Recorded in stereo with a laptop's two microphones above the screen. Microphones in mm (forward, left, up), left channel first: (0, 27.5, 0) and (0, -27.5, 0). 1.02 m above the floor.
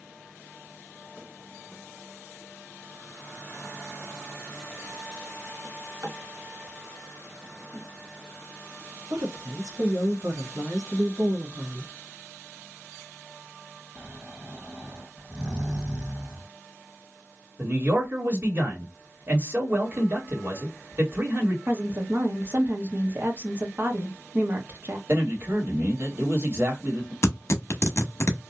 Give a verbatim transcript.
What a place for young butterflies to be born upon. The New Yorker was begun, and so well conducted was it that three hundred... Presence of mind sometimes means absence of body, remarked Jack. Then it occurred to me that it was exactly the...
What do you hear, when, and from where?
5.6 s a drawer: 60° right (ahead or behind), 1.3 m
9.1 s a woman speaking: 85° right, 1.0 m
13.9 s snoring: 20° right (ahead or behind), 1.7 m
17.6 s a man speaking: 35° right (ahead or behind), 1.4 m
21.7 s a woman speaking: 40° right (ahead or behind), 0.9 m
25.1 s a man speaking: 45° right (ahead or behind), 1.4 m
27.2 s tearing paper: 55° left (ahead or behind), 0.7 m